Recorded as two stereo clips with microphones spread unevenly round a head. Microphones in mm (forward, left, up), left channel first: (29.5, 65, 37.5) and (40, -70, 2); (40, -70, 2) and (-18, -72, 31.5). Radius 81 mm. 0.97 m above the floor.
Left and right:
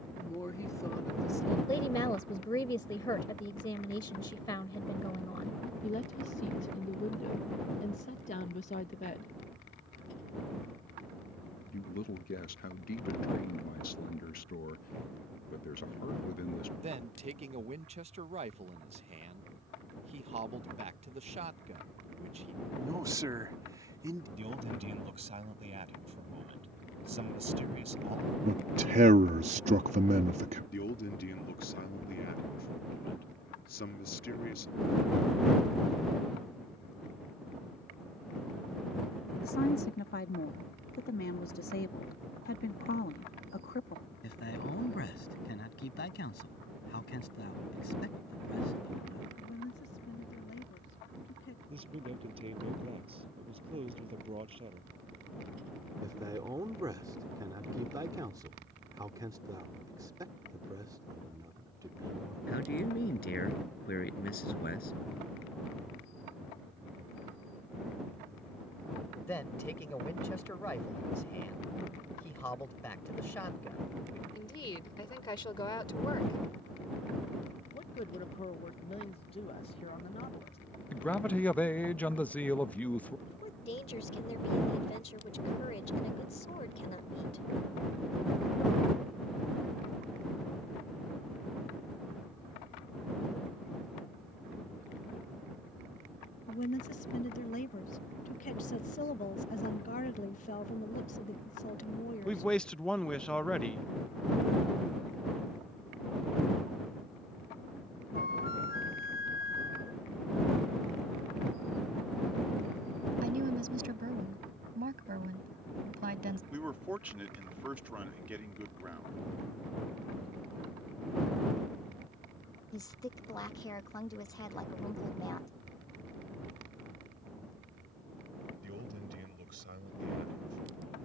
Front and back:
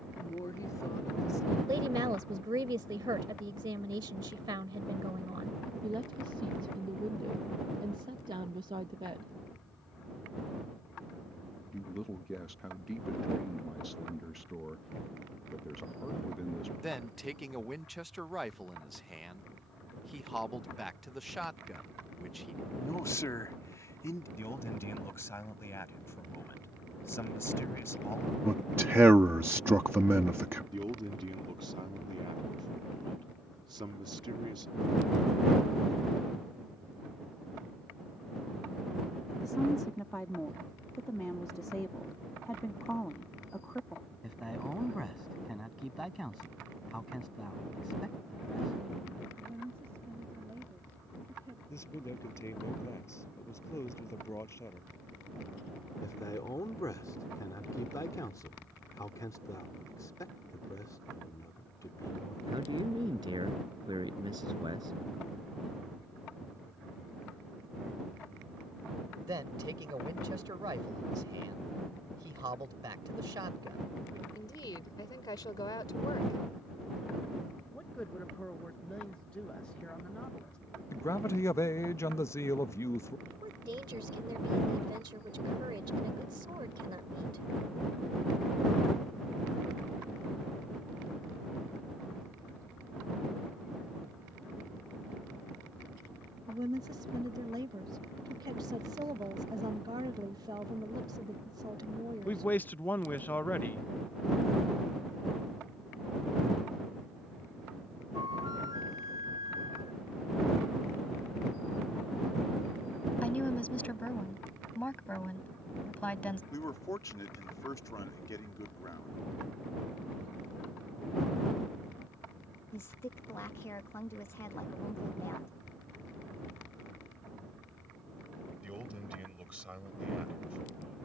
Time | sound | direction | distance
0.2 | a woman speaking | 20° left | ?
1.7 | a woman speaking | 160° left | ?
5.8 | a woman speaking | 145° left | ?
11.7 | a man speaking | 75° left | ?
16.8 | a man speaking | 75° right | ?
22.8 | a man speaking | 20° right | ?
24.4 | a man speaking | 40° right | ?
28.4 | a man speaking | 120° right | ?
30.7 | a man speaking | 130° left | ?
39.4 | a woman speaking | 80° left | ?
44.2 | a man speaking | 95° left | ?
49.4 | a woman speaking | 110° left | ?
51.7 | a man speaking | 35° right | ?
56.0 | a man speaking | 20° right | ?
62.5 | a man speaking | 130° left | ?
69.3 | a man speaking | 170° left | ?
74.3 | a woman speaking | 35° left | ?
77.7 | a man speaking | 45° left | ?
80.9 | a man speaking | 10° left | ?
83.3 | a woman speaking | 150° left | ?
96.5 | a woman speaking | 135° left | ?
102.2 | a man speaking | straight ahead | ?
108.1 | a flute | 130° left | ?
113.2 | a woman speaking | 65° right | ?
116.5 | a man speaking | 10° right | ?
122.7 | a woman speaking | 25° left | ?
128.6 | a man speaking | 115° right | ?